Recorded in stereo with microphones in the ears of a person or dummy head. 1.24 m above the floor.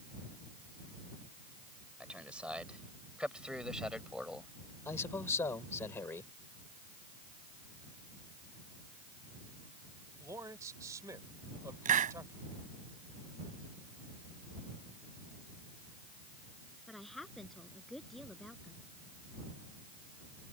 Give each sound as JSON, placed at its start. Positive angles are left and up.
{"t": 2.0, "sound": "a man speaking", "side_deg": -15}
{"t": 4.8, "sound": "a man speaking", "side_deg": 25}
{"t": 10.2, "sound": "a man speaking", "side_deg": -20}
{"t": 11.8, "sound": "a hiss", "side_deg": -35}
{"t": 16.9, "sound": "a woman speaking", "side_deg": 5}